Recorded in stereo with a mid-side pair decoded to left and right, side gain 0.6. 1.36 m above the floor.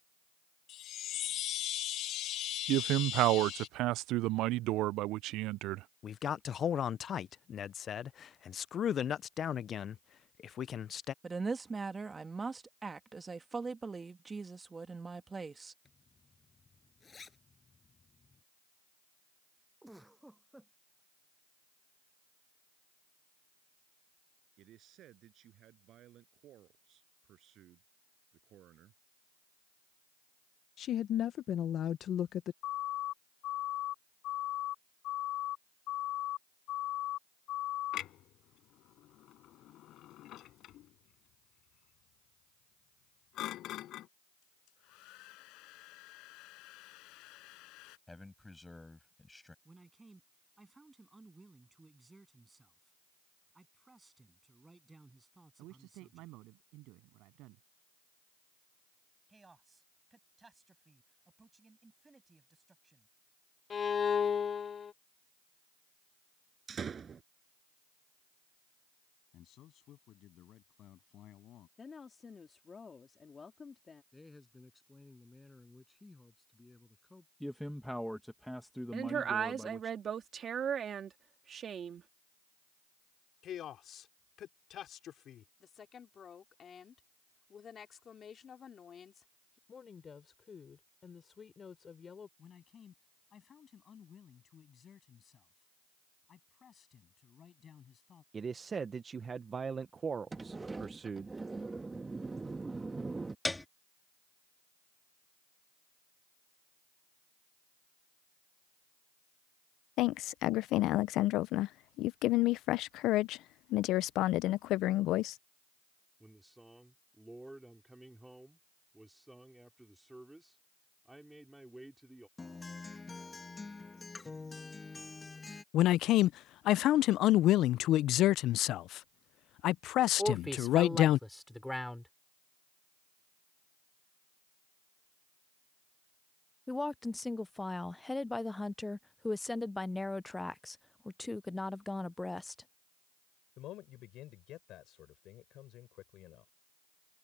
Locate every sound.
0.7 s a chime: 60° left
2.7 s a man speaking: 65° right
6.0 s a man speaking: 40° left
11.2 s a woman speaking: 20° right
15.8 s a zipper: 25° left
19.8 s a giggle: 5° right
24.6 s a man speaking: 55° right
30.8 s a woman speaking: 50° left
32.6 s a siren: 60° left
37.9 s a clunk: 60° left
44.4 s a hair dryer: 70° left
48.1 s a man speaking: 10° left
49.6 s a man speaking: 15° right
55.6 s a man speaking: 70° right
59.3 s a man speaking: 15° right
63.7 s a violin: 35° left
66.7 s a door slam: 35° right
69.3 s a man speaking: 55° left
71.8 s a woman speaking: 25° left
74.1 s a man speaking: 10° left
77.4 s a man speaking: straight ahead
78.9 s a woman speaking: 40° right
83.4 s a man speaking: 50° left
85.6 s a woman speaking: 35° left
89.7 s a woman speaking: 30° left
92.4 s a man speaking: 40° left
98.3 s a man speaking: 30° right
100.3 s a sliding door: 20° right
103.5 s a piano: 10° left
110.0 s a woman speaking: 65° left
116.2 s a man speaking: 5° right
122.4 s a guitar: 20° left
125.7 s a man speaking: 60° left
130.2 s a man speaking: 5° left
136.7 s a woman speaking: 10° left
143.6 s a man speaking: 60° left